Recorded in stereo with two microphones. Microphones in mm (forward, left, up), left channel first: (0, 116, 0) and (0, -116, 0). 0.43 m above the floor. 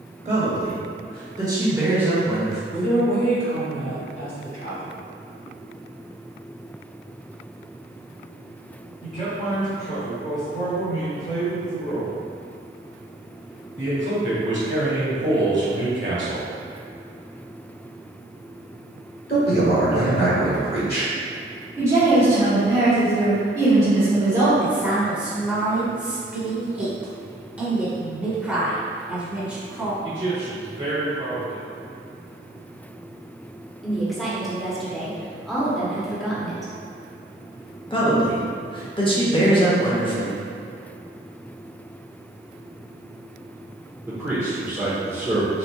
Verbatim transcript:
Probably. But she bears up wonderfully. Is there a way to come as the traveler? He kept mine for trouble while Sparkle made play with the rope. The ecliptic was carrying poles from Newcastle. Don't be alarmed, I'm not going to reach. Eugenio's tone apparently through even to this new result. The sound of snarling, steely hate ended mid-cry as Wrench called. Egyptians, very proud. In the excitement of yesterday, all of them had forgotten it. Probably, but she bears up wonderfully. The priest recited the service.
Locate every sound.
0.2 s a man speaking: 30° right (ahead or behind), 1.4 m; by 2.6 s centre (ahead or behind), 1.8 m
2.7 s a woman speaking: 55° left (ahead or behind), 1.7 m
9.0 s a man speaking: 30° left (ahead or behind), 1.3 m
13.8 s a man speaking: 55° right (ahead or behind), 1.3 m
19.3 s a man speaking: 45° left (ahead or behind), 1.4 m
21.8 s a woman speaking: 15° right (ahead or behind), 1.4 m
24.6 s a woman speaking: 5° right (ahead or behind), 1.3 m
30.0 s a man speaking: 50° right (ahead or behind), 1.4 m
33.8 s a woman speaking: centre (ahead or behind), 0.9 m
37.9 s a man speaking: 20° left (ahead or behind), 0.8 m
44.0 s a man speaking: 10° right (ahead or behind), 0.9 m